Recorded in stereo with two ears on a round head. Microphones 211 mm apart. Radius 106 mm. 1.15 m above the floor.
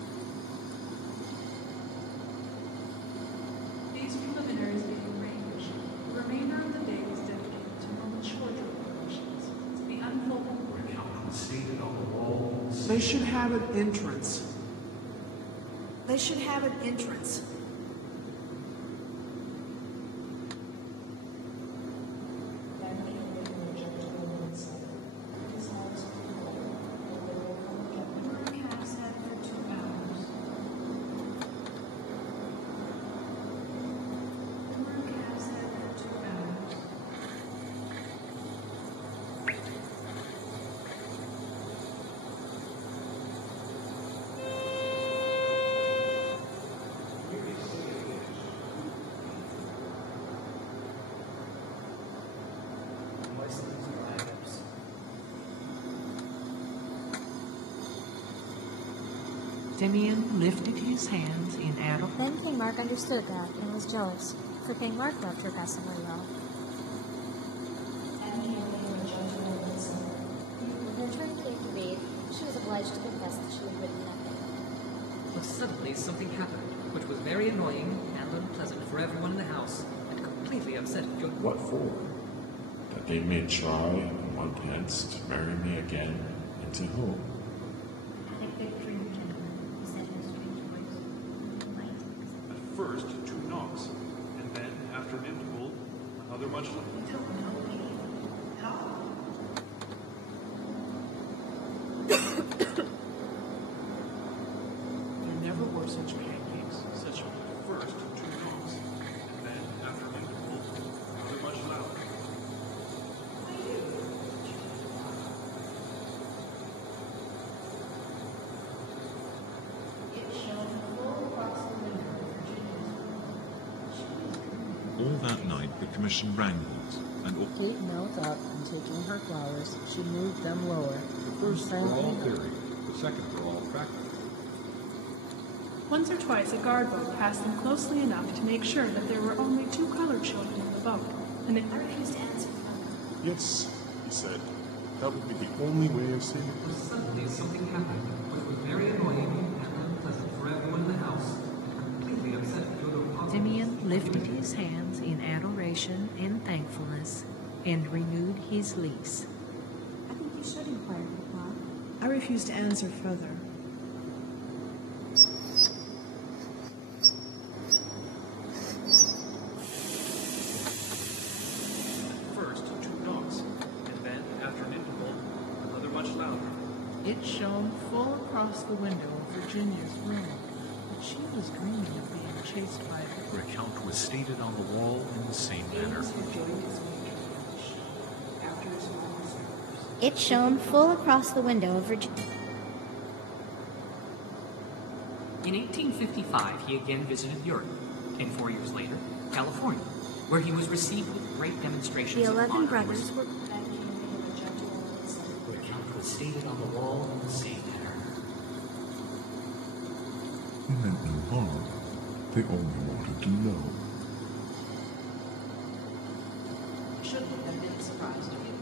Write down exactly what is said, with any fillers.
These preliminaries being arranged, the remainder of the day was dedicated to more mature drill operations, to the unfolding stated on the wall. They should have an entrance. They should have an entrance. Simeon lifted his hands in adoration. Then King Mark understood that, and was jealous, for King Mark loved her passively well. When her turn came to read, she was obliged to confess that she had written nothing. But suddenly something happened, which was very annoying and unpleasant for everyone in the house, and completely upset your... What for? That they may try, in one tense, to marry me again, and to whom? First, two knocks, and then, after an interval, another much later. We don't know anything. How? There never were such pancakes, such first two knocks, and then, after an interval, another much louder. All that night the commission wrangled, and all Kate knelt up and taking her flowers, she moved them lower. The first for all theory, the second for all practice. Once or twice a guard boat passed them closely enough to make sure that there were only two colored children in the boat, and they refused to answer them. Yes, he said. That would be the only way of saving them. Suddenly something happened, which was very annoying and unpleasant for everyone in the house, and completely upset Fyodor Pavlovich. Simeon lifted his hands in adoration and thankfulness, and renewed his lease. I think you should inquire, Papa. I refuse to answer further. First, two knocks, and then, after an interval, another much louder. It shone full across the window of Virginia's room, but she was dreaming of being chased by her. The account was stated on the wall in the same manner. It shone full across the window of Virginia. In eighteen fifty-five, he again visited Europe, and four years later, California, where he was received with great demonstrations. The eleven brothers were... The account was stated on the wall in the same manner. He meant no harm. They only wanted to know. Shouldn't have been surprised if you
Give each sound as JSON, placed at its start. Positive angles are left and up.
{"t": 3.9, "sound": "a woman speaking", "side_deg": 55, "distance_m": 4.0}
{"t": 10.7, "sound": "a man speaking", "side_deg": 65, "distance_m": 4.5}
{"t": 12.9, "sound": "a woman speaking", "side_deg": -5, "distance_m": 1.8}
{"t": 16.1, "sound": "a woman speaking", "side_deg": -85, "distance_m": 2.0}
{"t": 22.8, "sound": "a woman speaking", "side_deg": 35, "distance_m": 3.5}
{"t": 28.1, "sound": "a woman speaking", "side_deg": 85, "distance_m": 5.0}
{"t": 34.7, "sound": "a woman speaking", "side_deg": -45, "distance_m": 4.5}
{"t": 39.5, "sound": "dripping", "side_deg": 10, "distance_m": 0.7}
{"t": 44.4, "sound": "a violin", "side_deg": 25, "distance_m": 0.7}
{"t": 47.2, "sound": "a man speaking", "side_deg": 25, "distance_m": 4.5}
{"t": 53.2, "sound": "a man speaking", "side_deg": -35, "distance_m": 5.0}
{"t": 59.8, "sound": "a woman speaking", "side_deg": -70, "distance_m": 1.1}
{"t": 62.2, "sound": "a woman speaking", "side_deg": 15, "distance_m": 0.6}
{"t": 68.2, "sound": "a woman speaking", "side_deg": 60, "distance_m": 7.5}
{"t": 70.8, "sound": "a woman speaking", "side_deg": -20, "distance_m": 2.5}
{"t": 75.3, "sound": "a man speaking", "side_deg": 55, "distance_m": 1.7}
{"t": 81.4, "sound": "a man speaking", "side_deg": 30, "distance_m": 1.6}
{"t": 88.1, "sound": "a woman speaking", "side_deg": 55, "distance_m": 4.0}
{"t": 92.5, "sound": "a man speaking", "side_deg": 5, "distance_m": 2.5}
{"t": 96.9, "sound": "a man speaking", "side_deg": -50, "distance_m": 8.0}
{"t": 102.1, "sound": "a cough", "side_deg": -10, "distance_m": 0.5}
{"t": 105.2, "sound": "a woman speaking", "side_deg": -70, "distance_m": 2.0}
{"t": 107.4, "sound": "a man speaking", "side_deg": 60, "distance_m": 3.0}
{"t": 113.4, "sound": "a woman speaking", "side_deg": -5, "distance_m": 8.5}
{"t": 120.1, "sound": "a woman speaking", "side_deg": -20, "distance_m": 6.5}
{"t": 125.0, "sound": "a man speaking", "side_deg": 55, "distance_m": 0.6}
{"t": 127.6, "sound": "a woman speaking", "side_deg": 15, "distance_m": 0.8}
{"t": 131.3, "sound": "a man speaking", "side_deg": -60, "distance_m": 1.1}
{"t": 135.9, "sound": "a woman speaking", "side_deg": -65, "distance_m": 1.9}
{"t": 141.7, "sound": "a woman speaking", "side_deg": -75, "distance_m": 4.0}
{"t": 143.2, "sound": "a man speaking", "side_deg": -20, "distance_m": 1.1}
{"t": 146.6, "sound": "a man speaking", "side_deg": -75, "distance_m": 4.0}
{"t": 153.3, "sound": "a woman speaking", "side_deg": 50, "distance_m": 0.6}
{"t": 160.1, "sound": "a woman speaking", "side_deg": -15, "distance_m": 1.2}
{"t": 162.0, "sound": "a woman speaking", "side_deg": 40, "distance_m": 1.1}
{"t": 165.2, "sound": "dishes clattering", "side_deg": -40, "distance_m": 0.9}
{"t": 169.5, "sound": "a running tap", "side_deg": -25, "distance_m": 9.0}
{"t": 172.1, "sound": "a man speaking", "side_deg": 50, "distance_m": 1.7}
{"t": 177.0, "sound": "a woman speaking", "side_deg": 55, "distance_m": 1.1}
{"t": 183.3, "sound": "a man speaking", "side_deg": 55, "distance_m": 0.8}
{"t": 185.7, "sound": "a woman speaking", "side_deg": -45, "distance_m": 4.5}
{"t": 190.0, "sound": "a woman speaking", "side_deg": -30, "distance_m": 0.5}
{"t": 192.2, "sound": "a guitar", "side_deg": -50, "distance_m": 7.5}
{"t": 195.4, "sound": "a man speaking", "side_deg": 75, "distance_m": 1.4}
{"t": 202.1, "sound": "a woman speaking", "side_deg": -60, "distance_m": 0.5}
{"t": 203.5, "sound": "a woman speaking", "side_deg": 50, "distance_m": 4.0}
{"t": 205.5, "sound": "a man speaking", "side_deg": 30, "distance_m": 3.5}
{"t": 210.7, "sound": "a man speaking", "side_deg": -35, "distance_m": 0.9}
{"t": 217.0, "sound": "a woman speaking", "side_deg": 85, "distance_m": 2.5}